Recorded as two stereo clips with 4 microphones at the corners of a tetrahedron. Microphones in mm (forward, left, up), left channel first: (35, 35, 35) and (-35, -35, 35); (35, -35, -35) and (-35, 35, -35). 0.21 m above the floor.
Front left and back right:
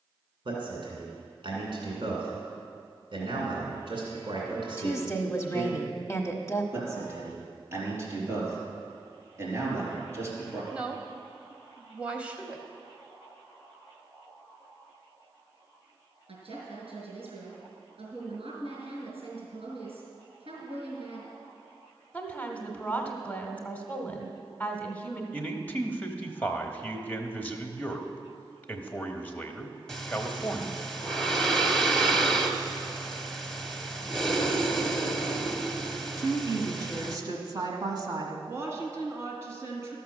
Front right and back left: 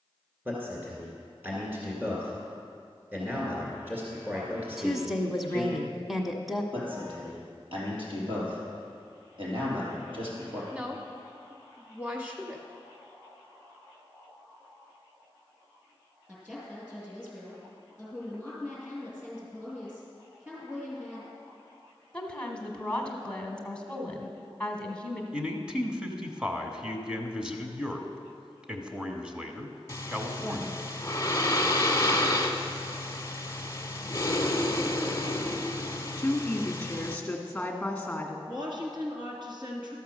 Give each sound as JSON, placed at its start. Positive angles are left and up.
{"t": 0.5, "sound": "a man speaking", "azimuth_deg": -155, "distance_m": 2.5}
{"t": 4.8, "sound": "a woman speaking", "azimuth_deg": 55, "distance_m": 1.0}
{"t": 6.7, "sound": "a man speaking", "azimuth_deg": 160, "distance_m": 3.5}
{"t": 10.7, "sound": "a woman speaking", "azimuth_deg": 175, "distance_m": 1.1}
{"t": 16.3, "sound": "a woman speaking", "azimuth_deg": -145, "distance_m": 4.0}
{"t": 22.1, "sound": "a woman speaking", "azimuth_deg": 15, "distance_m": 1.2}
{"t": 25.3, "sound": "a man speaking", "azimuth_deg": 75, "distance_m": 1.0}
{"t": 29.9, "sound": "breathing", "azimuth_deg": -35, "distance_m": 0.8}
{"t": 36.2, "sound": "a woman speaking", "azimuth_deg": -120, "distance_m": 1.7}
{"t": 38.5, "sound": "a woman speaking", "azimuth_deg": 170, "distance_m": 1.9}